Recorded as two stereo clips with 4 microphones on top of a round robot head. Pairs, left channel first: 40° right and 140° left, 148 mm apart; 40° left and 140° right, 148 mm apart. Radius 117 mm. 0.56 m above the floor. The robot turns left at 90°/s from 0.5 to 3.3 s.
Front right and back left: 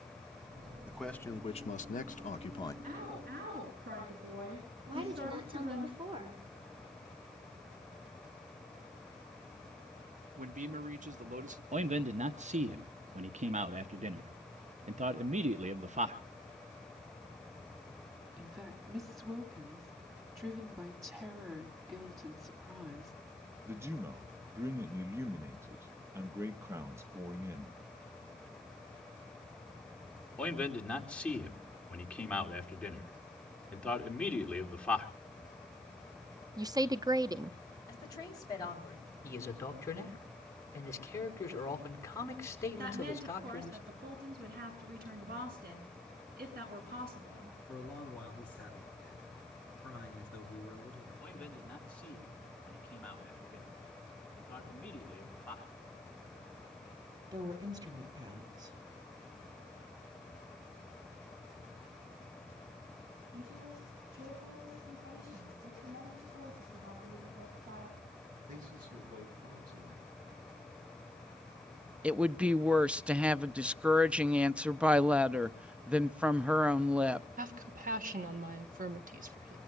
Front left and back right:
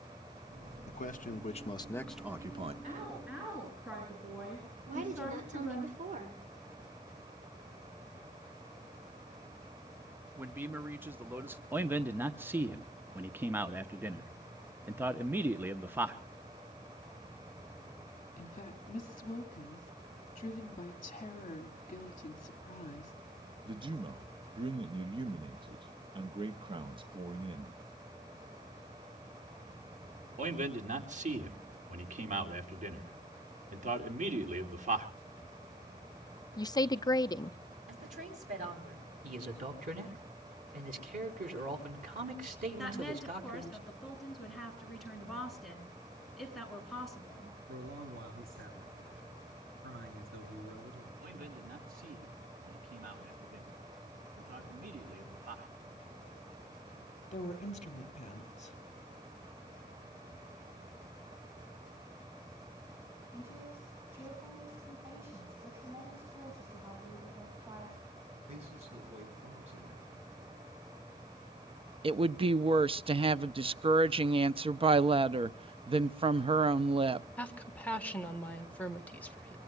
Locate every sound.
0.9 s a man speaking: 65° left, 1.4 m; by 2.7 s 105° right, 1.4 m
2.8 s a woman speaking: straight behind, 9 m; by 5.9 s 135° left, 9 m
4.9 s a woman speaking: 170° right, 2.5 m
10.4 s a man speaking: 145° left, 1.2 m
11.7 s a man speaking: 145° left, 1.1 m
18.4 s a woman speaking: 75° left, 1.9 m
23.6 s a man speaking: 160° right, 1.2 m
30.4 s a man speaking: 120° right, 2.5 m
36.6 s a woman speaking: 90° left, 0.7 m
37.9 s a woman speaking: 105° right, 4 m
39.2 s a man speaking: 110° right, 5 m
42.8 s a woman speaking: 130° left, 7 m
47.7 s a man speaking: 130° right, 8.5 m
51.2 s a man speaking: 120° right, 8.5 m
57.3 s a woman speaking: 80° left, 4 m
63.3 s a woman speaking: 145° left, 7 m
68.5 s a man speaking: 170° left, 9 m
72.0 s a woman speaking: 140° right, 0.7 m
77.4 s a woman speaking: 120° left, 1.6 m